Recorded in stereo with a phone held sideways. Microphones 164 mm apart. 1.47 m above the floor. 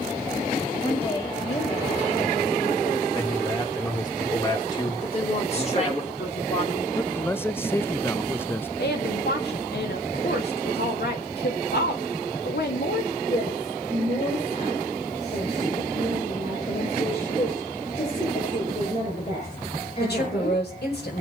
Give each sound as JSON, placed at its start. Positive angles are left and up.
{"t": 0.8, "sound": "a woman speaking", "side_deg": 30, "distance_m": 3.0}
{"t": 3.1, "sound": "a man speaking", "side_deg": 25, "distance_m": 3.5}
{"t": 5.0, "sound": "a woman speaking", "side_deg": 40, "distance_m": 3.5}
{"t": 7.0, "sound": "a man speaking", "side_deg": 15, "distance_m": 0.5}
{"t": 8.8, "sound": "a woman speaking", "side_deg": 80, "distance_m": 2.0}
{"t": 13.3, "sound": "a woman speaking", "side_deg": 40, "distance_m": 7.5}
{"t": 20.0, "sound": "a woman speaking", "side_deg": 80, "distance_m": 5.0}